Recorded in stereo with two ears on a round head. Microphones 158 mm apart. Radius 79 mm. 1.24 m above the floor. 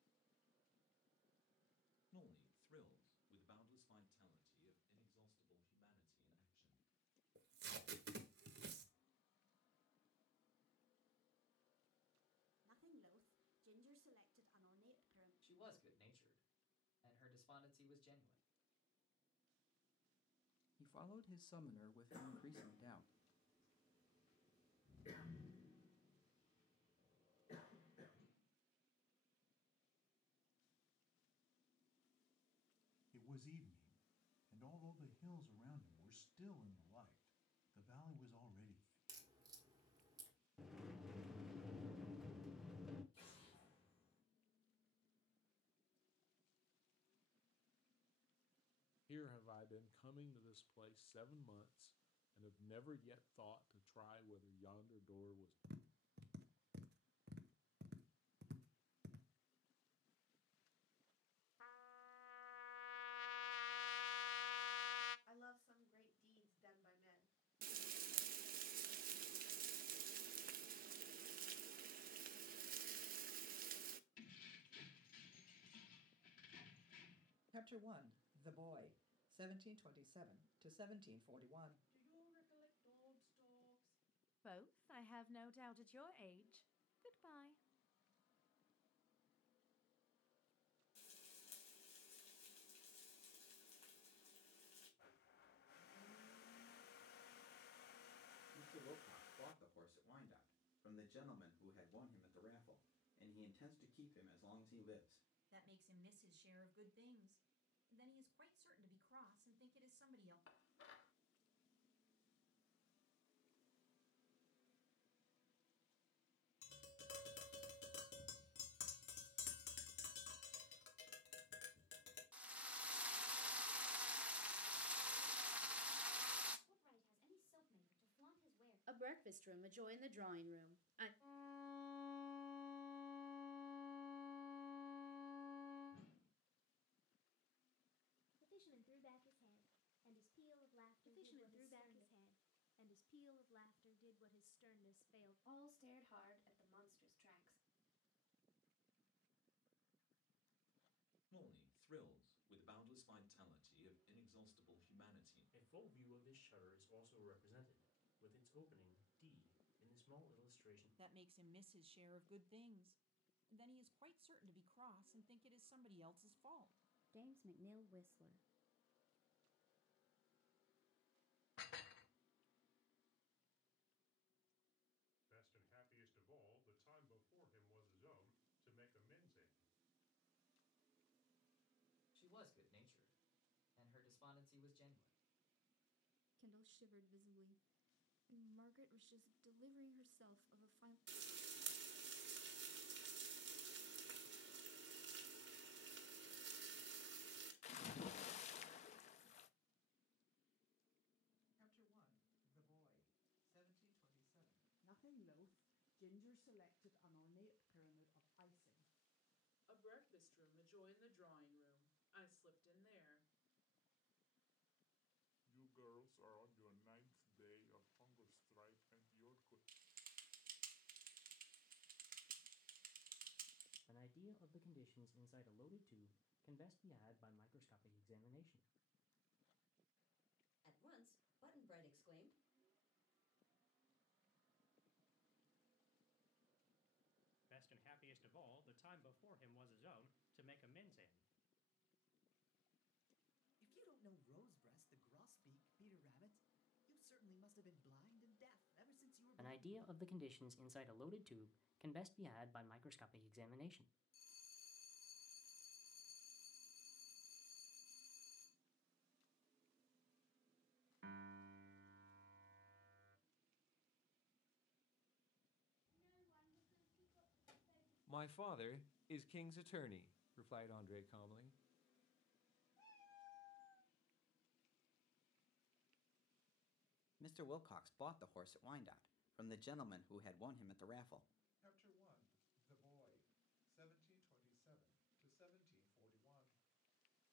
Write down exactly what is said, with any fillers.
Norney thrilled with the boundless vitality of inexhaustible humanity in action. Nothing loath, Ginger selected an ornate perm. She was good-natured, and her despondency was genuine. He followed his summoner with an increasing doubt. It was evening, and although the hills around him were still in the light, the valley was already Here have I been coming to this place seven months, and have never yet thought to try whether yonder door was... I love some great deeds done by men. Chapter one. The Boy, seventeen twenty-seven to seventeen forty-one. Do you recollect dogs, dogs? Both, I have no doubt, at your age. Goodbye. Mister Wilcox bought the horse at Wyandotte from the gentleman who had won him at the raffle, and he intends to keep him as long as he lives. That makes him miss his share of good things. And then he is quite certain to be cross and think it is somebody else. What right has any soapmaker to flaunt his wares? A breakfast room adjoined the drawing room. I... threw back his head, and his peal of laughter the fisherman threw back his head, and his peal of laughter did what his sternness failed. All stared hard at the monstrous tracks. Morley thrilled with the boundless vitality of inexhaustible humanity. A full view of this shutter is also represented, with its opening D in the small illustration. That makes him miss his share of good things. And then he is quite certain to be cross and think it is somebody else's fault. James McNeill Whistler. Best and happiest of all, the time before him was his own to make amends in. She was good-natured, and her despondency was genuine. Kendall shivered visibly, and Margaret was just delivering herself of a final... Chapter one. The Boy, seventeen twenty-seven. Nothing loath, Ginger selected an ornate pyramid of icing. A breakfast room adjoined the drawing room. I slipped in there. You girls are on your ninth day of hunger strike, and you're good. An idea of the conditions inside a loaded tube can best be had by microscopic examination. At once, Button-Bright exclaimed, Best and happiest of all, the time before him was his own to make amends in. If you don't know Rosebreast, the Grosbeak, Peter Rabbit, you certainly must have been blind and deaf ever since you were born. An idea of the conditions inside a loaded tube can best be had by microscopic examination. My father is King's attorney, replied Andre calmly. Mister Wilcox bought the horse at Wyandotte from the gentleman who had won him at the raffle. Chapter one. The Boy, seventeen twenty-seven to seventeen forty-one.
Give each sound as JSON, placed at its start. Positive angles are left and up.
{"t": 2.1, "sound": "a man speaking", "side_deg": 55, "distance_m": 1.5}
{"t": 7.3, "sound": "tape being pulled", "side_deg": -65, "distance_m": 1.1}
{"t": 12.7, "sound": "a woman speaking", "side_deg": -85, "distance_m": 1.4}
{"t": 15.4, "sound": "a man speaking", "side_deg": 30, "distance_m": 6.0}
{"t": 20.8, "sound": "a man speaking", "side_deg": 25, "distance_m": 1.0}
{"t": 22.1, "sound": "a cough", "side_deg": 40, "distance_m": 3.0}
{"t": 28.1, "sound": "a whoosh", "side_deg": 60, "distance_m": 2.0}
{"t": 33.1, "sound": "a man speaking", "side_deg": 20, "distance_m": 1.6}
{"t": 39.1, "sound": "a crack", "side_deg": -20, "distance_m": 1.7}
{"t": 40.6, "sound": "a sliding door", "side_deg": 0, "distance_m": 1.2}
{"t": 43.1, "sound": "an explosion", "side_deg": 35, "distance_m": 4.5}
{"t": 49.1, "sound": "a man speaking", "side_deg": 30, "distance_m": 0.6}
{"t": 55.6, "sound": "tapping", "side_deg": -60, "distance_m": 0.8}
{"t": 61.6, "sound": "a trumpet", "side_deg": 75, "distance_m": 0.5}
{"t": 65.3, "sound": "a woman speaking", "side_deg": 40, "distance_m": 5.5}
{"t": 67.6, "sound": "frying", "side_deg": -50, "distance_m": 0.5}
{"t": 74.2, "sound": "keys jangling", "side_deg": 50, "distance_m": 2.0}
{"t": 77.5, "sound": "a woman speaking", "side_deg": -25, "distance_m": 1.2}
{"t": 81.9, "sound": "a woman speaking", "side_deg": 45, "distance_m": 5.5}
{"t": 84.4, "sound": "a woman speaking", "side_deg": 5, "distance_m": 0.7}
{"t": 91.0, "sound": "frying", "side_deg": 40, "distance_m": 4.0}
{"t": 95.0, "sound": "a blender", "side_deg": 60, "distance_m": 0.6}
{"t": 98.5, "sound": "a man speaking", "side_deg": 70, "distance_m": 2.5}
{"t": 105.5, "sound": "a woman speaking", "side_deg": -65, "distance_m": 1.6}
{"t": 110.5, "sound": "dishes clattering", "side_deg": 70, "distance_m": 1.4}
{"t": 116.6, "sound": "tapping", "side_deg": 70, "distance_m": 2.5}
{"t": 122.3, "sound": "a drill", "side_deg": -10, "distance_m": 0.7}
{"t": 126.7, "sound": "a woman speaking", "side_deg": 35, "distance_m": 4.5}
{"t": 128.9, "sound": "a woman speaking", "side_deg": -45, "distance_m": 0.9}
{"t": 131.2, "sound": "a violin", "side_deg": 15, "distance_m": 4.5}
{"t": 135.9, "sound": "a whoosh", "side_deg": 90, "distance_m": 3.5}
{"t": 138.4, "sound": "a woman speaking", "side_deg": 55, "distance_m": 1.2}
{"t": 141.1, "sound": "a woman speaking", "side_deg": 75, "distance_m": 0.8}
{"t": 145.4, "sound": "a woman speaking", "side_deg": 40, "distance_m": 6.0}
{"t": 151.3, "sound": "a man speaking", "side_deg": 85, "distance_m": 3.0}
{"t": 155.5, "sound": "a man speaking", "side_deg": 55, "distance_m": 6.5}
{"t": 161.0, "sound": "a woman speaking", "side_deg": -30, "distance_m": 0.6}
{"t": 167.1, "sound": "a woman speaking", "side_deg": -10, "distance_m": 0.5}
{"t": 171.6, "sound": "dishes clattering", "side_deg": 65, "distance_m": 1.1}
{"t": 175.3, "sound": "a man speaking", "side_deg": 25, "distance_m": 5.0}
{"t": 182.2, "sound": "a man speaking", "side_deg": 30, "distance_m": 4.5}
{"t": 186.4, "sound": "a woman speaking", "side_deg": -70, "distance_m": 0.7}
{"t": 191.1, "sound": "frying", "side_deg": -65, "distance_m": 1.7}
{"t": 197.6, "sound": "a splash", "side_deg": 40, "distance_m": 0.6}
{"t": 201.6, "sound": "a woman speaking", "side_deg": 20, "distance_m": 6.0}
{"t": 204.8, "sound": "a woman speaking", "side_deg": 60, "distance_m": 1.2}
{"t": 209.7, "sound": "a woman speaking", "side_deg": 85, "distance_m": 3.5}
{"t": 215.5, "sound": "a woman speaking", "side_deg": 20, "distance_m": 1.4}
{"t": 219.7, "sound": "typing on a keyboard", "side_deg": -50, "distance_m": 0.9}
{"t": 223.9, "sound": "a man speaking", "side_deg": 20, "distance_m": 0.9}
{"t": 230.6, "sound": "a woman speaking", "side_deg": 30, "distance_m": 5.0}
{"t": 237.5, "sound": "a man speaking", "side_deg": 45, "distance_m": 1.1}
{"t": 243.6, "sound": "a man speaking", "side_deg": 60, "distance_m": 1.5}
{"t": 249.4, "sound": "a man speaking", "side_deg": -5, "distance_m": 0.8}
{"t": 254.1, "sound": "a bell", "side_deg": 55, "distance_m": 2.5}
{"t": 261.0, "sound": "a piano", "side_deg": -60, "distance_m": 0.5}
{"t": 265.9, "sound": "a child speaking", "side_deg": 25, "distance_m": 6.0}
{"t": 268.1, "sound": "a man speaking", "side_deg": 35, "distance_m": 0.6}
{"t": 272.8, "sound": "a cat meowing", "side_deg": 20, "distance_m": 4.5}
{"t": 277.2, "sound": "a man speaking", "side_deg": 25, "distance_m": 0.7}
{"t": 281.6, "sound": "a woman speaking", "side_deg": 15, "distance_m": 4.5}